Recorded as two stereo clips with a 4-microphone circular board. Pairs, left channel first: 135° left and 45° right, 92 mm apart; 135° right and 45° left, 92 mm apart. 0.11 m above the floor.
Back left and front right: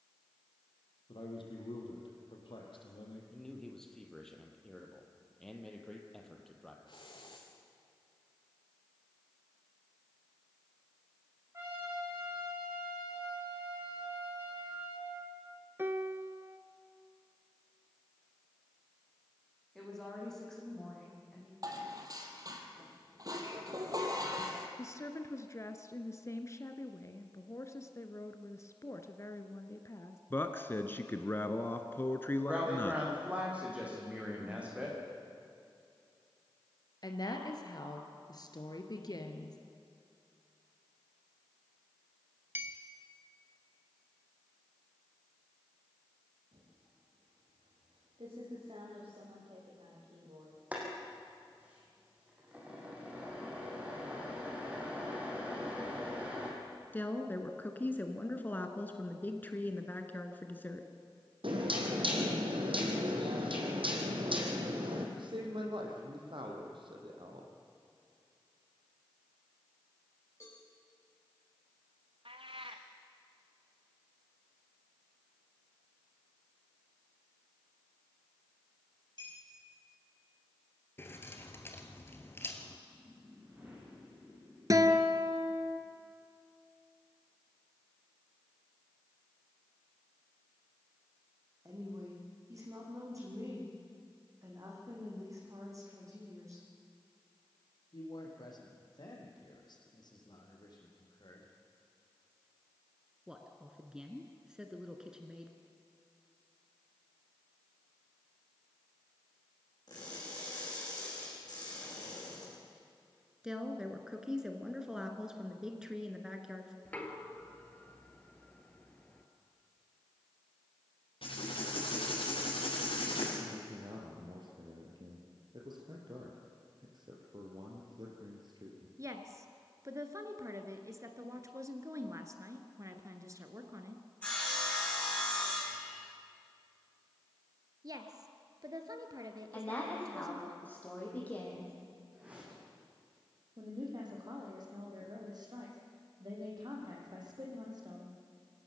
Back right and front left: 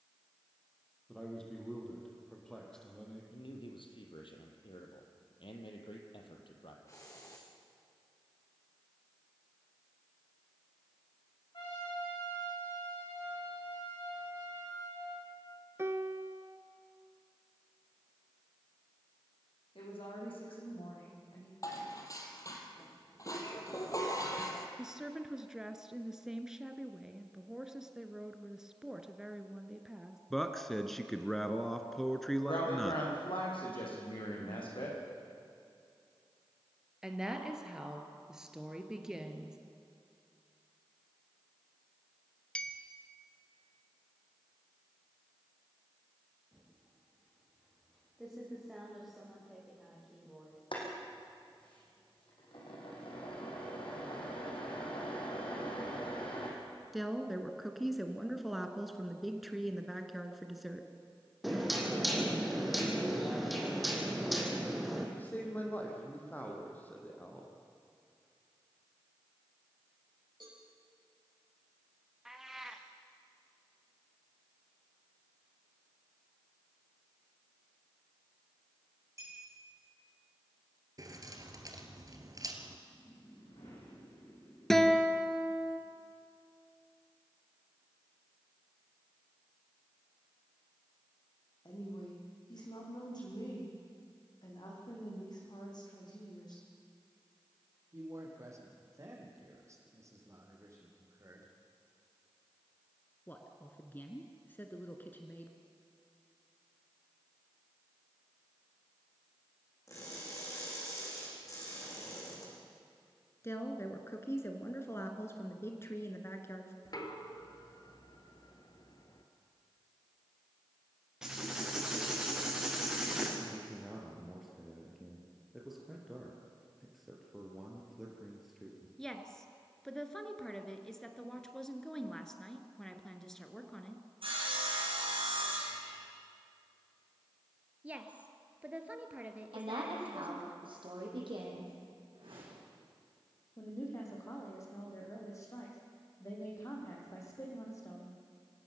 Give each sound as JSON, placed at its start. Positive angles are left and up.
{"t": 1.1, "sound": "a man speaking", "azimuth_deg": 140, "distance_m": 3.5}
{"t": 3.3, "sound": "a man speaking", "azimuth_deg": -140, "distance_m": 2.5}
{"t": 6.9, "sound": "a hiss", "azimuth_deg": 165, "distance_m": 3.0}
{"t": 11.5, "sound": "a trumpet", "azimuth_deg": -105, "distance_m": 8.5}
{"t": 15.8, "sound": "a piano", "azimuth_deg": 5, "distance_m": 0.9}
{"t": 19.8, "sound": "a woman speaking", "azimuth_deg": -140, "distance_m": 6.5}
{"t": 21.6, "sound": "dishes clattering", "azimuth_deg": -85, "distance_m": 2.0}
{"t": 24.8, "sound": "a woman speaking", "azimuth_deg": 125, "distance_m": 1.2}
{"t": 30.3, "sound": "a man speaking", "azimuth_deg": 140, "distance_m": 1.1}
{"t": 32.5, "sound": "a woman speaking", "azimuth_deg": -120, "distance_m": 6.0}
{"t": 37.0, "sound": "a woman speaking", "azimuth_deg": 125, "distance_m": 2.0}
{"t": 42.5, "sound": "a clink", "azimuth_deg": -70, "distance_m": 1.2}
{"t": 46.5, "sound": "typing on a keyboard", "azimuth_deg": -45, "distance_m": 6.0}
{"t": 50.7, "sound": "boiling", "azimuth_deg": -120, "distance_m": 4.5}
{"t": 56.9, "sound": "a woman speaking", "azimuth_deg": 130, "distance_m": 1.4}
{"t": 61.4, "sound": "knocking", "azimuth_deg": -45, "distance_m": 3.0}
{"t": 65.2, "sound": "a man speaking", "azimuth_deg": -65, "distance_m": 4.0}
{"t": 70.4, "sound": "a cowbell", "azimuth_deg": 75, "distance_m": 6.5}
{"t": 72.2, "sound": "a cat meowing", "azimuth_deg": -40, "distance_m": 1.8}
{"t": 79.2, "sound": "a clink", "azimuth_deg": 100, "distance_m": 6.5}
{"t": 81.0, "sound": "keys jangling", "azimuth_deg": 80, "distance_m": 1.8}
{"t": 82.9, "sound": "a whoosh", "azimuth_deg": -120, "distance_m": 6.5}
{"t": 84.7, "sound": "a guitar", "azimuth_deg": -50, "distance_m": 1.1}
{"t": 91.7, "sound": "a woman speaking", "azimuth_deg": -95, "distance_m": 5.5}
{"t": 97.9, "sound": "a man speaking", "azimuth_deg": 100, "distance_m": 4.0}
{"t": 103.3, "sound": "a man speaking", "azimuth_deg": -110, "distance_m": 1.4}
{"t": 109.9, "sound": "crushing", "azimuth_deg": 175, "distance_m": 8.0}
{"t": 113.4, "sound": "a woman speaking", "azimuth_deg": -120, "distance_m": 1.8}
{"t": 116.8, "sound": "knocking", "azimuth_deg": -155, "distance_m": 1.6}
{"t": 121.2, "sound": "writing", "azimuth_deg": 125, "distance_m": 5.0}
{"t": 123.4, "sound": "a man speaking", "azimuth_deg": -45, "distance_m": 3.0}
{"t": 129.0, "sound": "a woman speaking", "azimuth_deg": -55, "distance_m": 1.5}
{"t": 134.2, "sound": "sawing", "azimuth_deg": 60, "distance_m": 3.5}
{"t": 137.8, "sound": "a woman speaking", "azimuth_deg": -25, "distance_m": 1.7}
{"t": 139.5, "sound": "a woman speaking", "azimuth_deg": 65, "distance_m": 5.0}
{"t": 142.1, "sound": "a whoosh", "azimuth_deg": 30, "distance_m": 4.5}
{"t": 143.6, "sound": "a woman speaking", "azimuth_deg": -80, "distance_m": 5.0}